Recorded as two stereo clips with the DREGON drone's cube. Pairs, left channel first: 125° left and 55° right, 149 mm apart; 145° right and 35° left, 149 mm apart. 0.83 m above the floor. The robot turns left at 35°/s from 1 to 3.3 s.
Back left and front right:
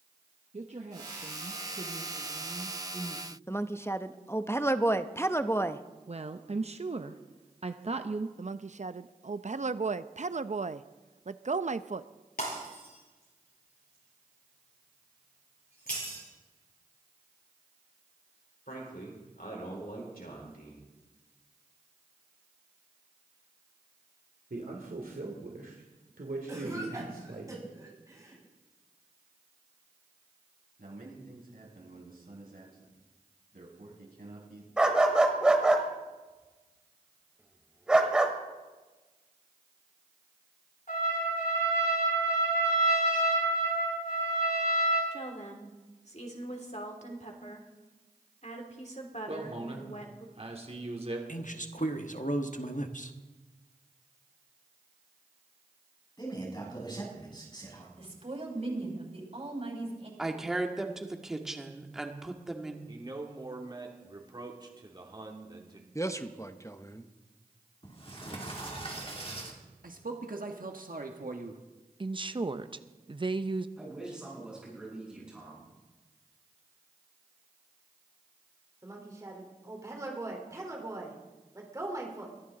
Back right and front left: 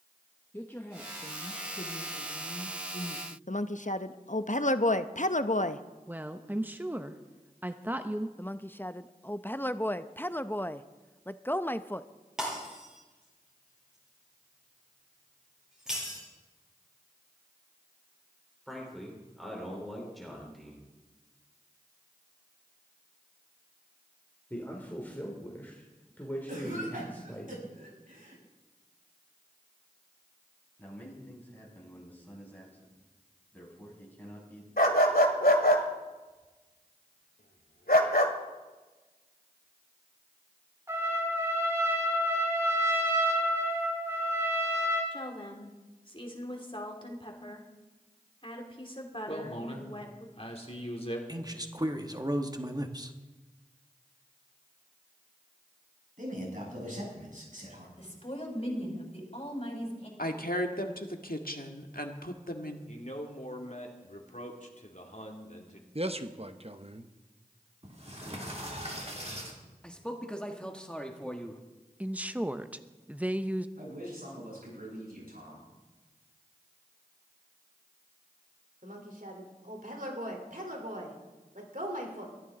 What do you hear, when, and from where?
0.5 s a woman speaking: 75° right, 1.3 m; by 3.4 s 155° right, 1.3 m
3.5 s a woman speaking: 165° right, 0.8 m
6.1 s a woman speaking: 40° right, 0.7 m
8.4 s a woman speaking: 75° right, 0.5 m
12.4 s breaking glass: 120° left, 8 m
18.7 s a man speaking: 125° left, 3.5 m
24.5 s a man speaking: 70° right, 2.5 m
26.5 s a cough: 10° left, 7 m
30.8 s a man speaking: 70° right, 6 m
34.8 s a dog barking: 140° right, 1.7 m
40.9 s a trumpet: 105° left, 3.5 m
45.1 s a woman speaking: 160° left, 2.5 m
49.3 s a man speaking: 100° right, 3 m
51.3 s a man speaking: 95° left, 1.2 m
56.2 s a man speaking: 65° left, 5.5 m
58.0 s a woman speaking: 100° right, 6 m
60.2 s a woman speaking: 145° right, 1.6 m
62.9 s a man speaking: 115° right, 2.5 m
66.0 s a man speaking: 60° left, 0.9 m
67.8 s a sliding door: 75° left, 2.5 m
69.8 s a man speaking: 65° right, 1.4 m
72.0 s a woman speaking: 40° right, 0.7 m
73.8 s a man speaking: 30° left, 8.5 m
78.8 s a woman speaking: 10° left, 3.5 m